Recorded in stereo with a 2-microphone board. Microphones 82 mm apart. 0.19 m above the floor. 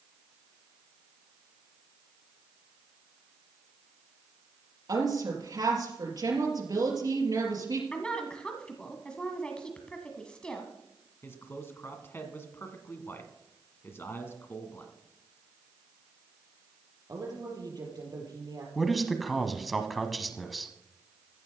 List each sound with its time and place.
4.9 s a woman speaking: 55° right (ahead or behind), 3.5 m
7.9 s a woman speaking: 10° left (ahead or behind), 1.4 m
11.2 s a man speaking: 30° left (ahead or behind), 1.7 m
17.1 s a woman speaking: 50° right (ahead or behind), 4.5 m
18.8 s a man speaking: centre (ahead or behind), 1.0 m